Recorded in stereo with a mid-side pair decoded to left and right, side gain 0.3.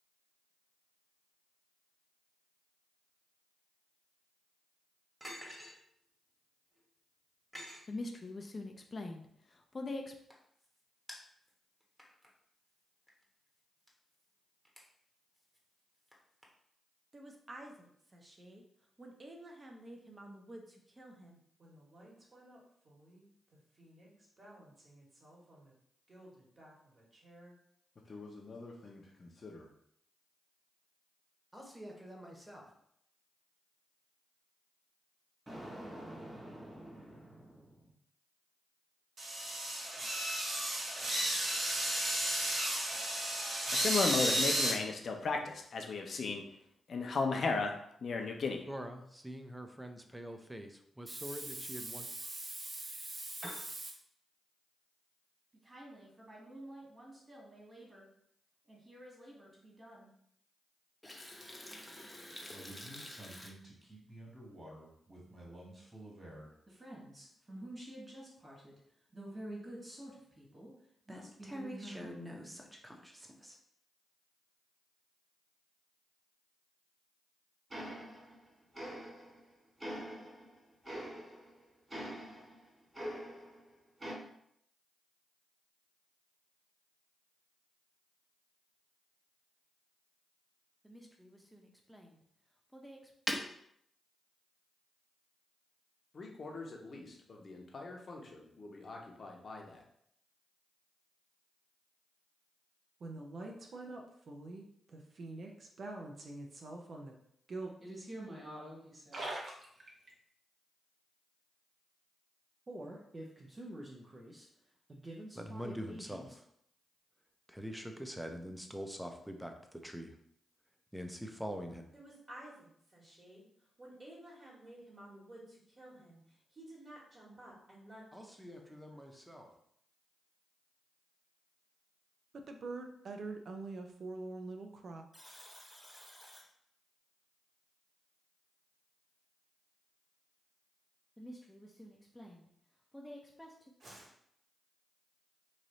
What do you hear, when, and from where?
5.2 s cutlery clinking: 20° right, 1.4 m
7.9 s a woman speaking: 40° left, 0.5 m
10.3 s a crack: 10° right, 1.1 m
17.1 s a woman speaking: 35° right, 0.9 m
21.6 s a woman speaking: 45° right, 1.7 m
27.9 s a man speaking: 45° left, 0.7 m
31.5 s a man speaking: 15° right, 1.3 m
35.5 s an explosion: 30° right, 2 m
39.2 s a drill: 65° right, 1.5 m
43.7 s a man speaking: 60° left, 0.7 m
48.7 s a man speaking: 15° right, 0.5 m
51.1 s a hiss: 70° right, 1.2 m
53.4 s a piano: 30° right, 1.9 m
55.5 s a woman speaking: 30° right, 2.0 m
61.0 s a running tap: 10° left, 0.8 m
62.5 s a man speaking: 30° right, 1.9 m
66.7 s a woman speaking: 30° right, 2 m
71.1 s a woman speaking: 15° right, 0.9 m
77.7 s ticking: 25° right, 1.9 m
90.8 s a woman speaking: straight ahead, 0.9 m
93.3 s breaking glass: straight ahead, 0.7 m
96.1 s a man speaking: 50° left, 0.9 m
103.0 s a woman speaking: 60° right, 0.6 m
107.8 s a woman speaking: 30° right, 1.9 m
109.1 s a splash: 60° right, 1.0 m
112.7 s a man speaking: 35° right, 0.6 m
115.3 s a man speaking: 5° right, 0.6 m
121.9 s a woman speaking: 35° right, 1.6 m
128.1 s a man speaking: 5° right, 0.9 m
132.3 s a woman speaking: 65° right, 0.5 m
135.1 s a buzzer: 5° right, 1.3 m
141.2 s a woman speaking: 5° left, 0.6 m
143.8 s a whoosh: 65° right, 1.6 m